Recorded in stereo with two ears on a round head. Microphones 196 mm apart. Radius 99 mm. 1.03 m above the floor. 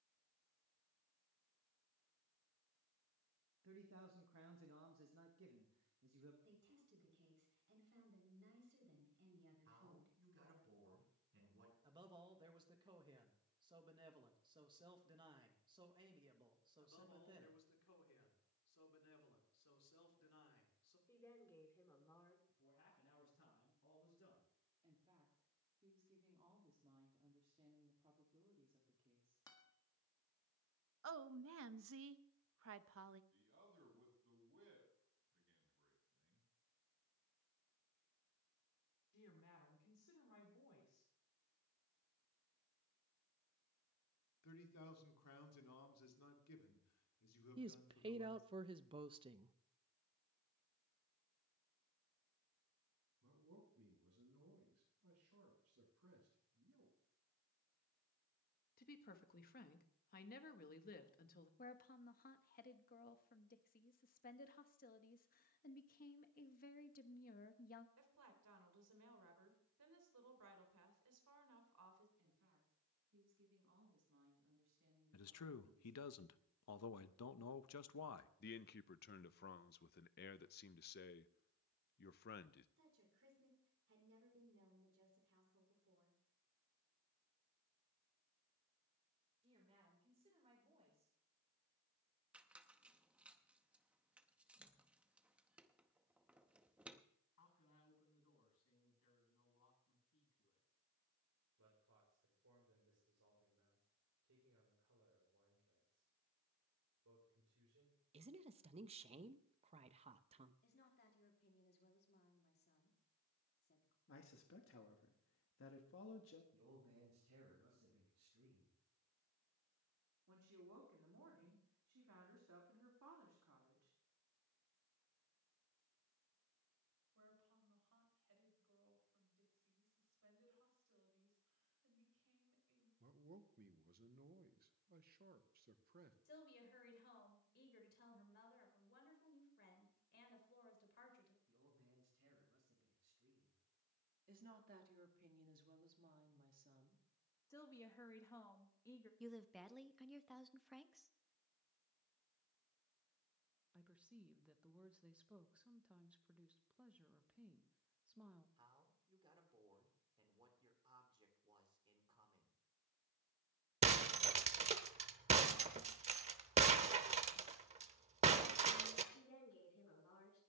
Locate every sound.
3.6 s a man speaking: 60° right (ahead or behind), 1.7 m
6.4 s a woman speaking: 55° right (ahead or behind), 7 m
9.7 s a man speaking: 55° right (ahead or behind), 10 m
11.8 s a man speaking: 20° right (ahead or behind), 1.5 m
16.8 s a man speaking: 80° left, 3.5 m
21.1 s a woman speaking: 15° left (ahead or behind), 3 m
22.5 s a man speaking: 60° left (ahead or behind), 8 m
24.8 s a woman speaking: 25° right (ahead or behind), 2.5 m
29.5 s a guitar: 15° left (ahead or behind), 1.7 m
31.0 s a woman speaking: 60° right (ahead or behind), 0.7 m
33.3 s a man speaking: 55° right (ahead or behind), 7 m
39.1 s a woman speaking: 85° left, 2.5 m
44.4 s a man speaking: 75° left (ahead or behind), 2.5 m
47.6 s a woman speaking: 20° right (ahead or behind), 0.5 m
53.2 s a man speaking: 75° right (ahead or behind), 8 m
58.8 s a woman speaking: 40° left (ahead or behind), 1.2 m
61.6 s a woman speaking: 40° left (ahead or behind), 1.1 m
68.0 s a woman speaking: 80° right, 3.5 m
72.2 s a woman speaking: 60° right (ahead or behind), 9 m
75.1 s a man speaking: 70° left (ahead or behind), 0.7 m
78.4 s a man speaking: 45° left (ahead or behind), 0.6 m
82.8 s a woman speaking: 60° right (ahead or behind), 4 m
89.4 s a woman speaking: 30° right (ahead or behind), 4 m
92.3 s a squeak: 5° right (ahead or behind), 0.7 m
97.4 s a man speaking: 70° left (ahead or behind), 10 m
101.6 s a man speaking: 75° right (ahead or behind), 4.5 m
108.1 s a woman speaking: 25° right (ahead or behind), 0.6 m
110.6 s a woman speaking: 45° left (ahead or behind), 3 m
114.1 s a man speaking: 60° left (ahead or behind), 1.5 m
116.5 s a man speaking: 80° right, 5 m
120.3 s a woman speaking: 75° right (ahead or behind), 2.5 m
127.2 s a woman speaking: 70° right (ahead or behind), 6 m
133.0 s a man speaking: 40° right (ahead or behind), 0.9 m
136.2 s a woman speaking: 45° left (ahead or behind), 4 m
141.5 s a man speaking: 55° right (ahead or behind), 5 m
144.3 s a woman speaking: 35° right (ahead or behind), 1.9 m
147.5 s a woman speaking: 15° left (ahead or behind), 1.5 m
149.2 s a woman speaking: centre (ahead or behind), 0.9 m
153.7 s a woman speaking: 5° right (ahead or behind), 1.0 m
158.6 s a man speaking: 20° right (ahead or behind), 2.5 m
163.8 s breaking glass: 30° right (ahead or behind), 0.8 m
169.1 s a woman speaking: 90° left, 8 m